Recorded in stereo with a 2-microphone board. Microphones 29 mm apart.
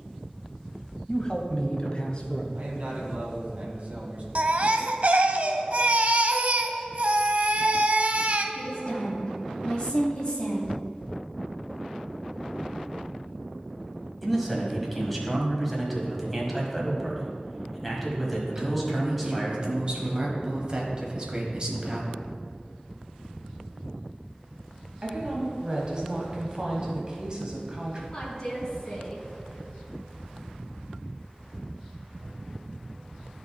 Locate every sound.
1.1 s a man speaking: 25° left (ahead or behind), 1.1 m; by 2.5 s 35° left (ahead or behind), 1.7 m
2.5 s a man speaking: 55° right (ahead or behind), 1.7 m
4.3 s a baby crying: 50° right (ahead or behind), 0.5 m
8.6 s a woman speaking: 40° left (ahead or behind), 1.4 m
14.2 s a man speaking: centre (ahead or behind), 1.6 m
18.6 s a man speaking: 35° right (ahead or behind), 1.6 m
25.0 s a woman speaking: 30° right (ahead or behind), 1.3 m
28.1 s a woman speaking: 30° left (ahead or behind), 1.9 m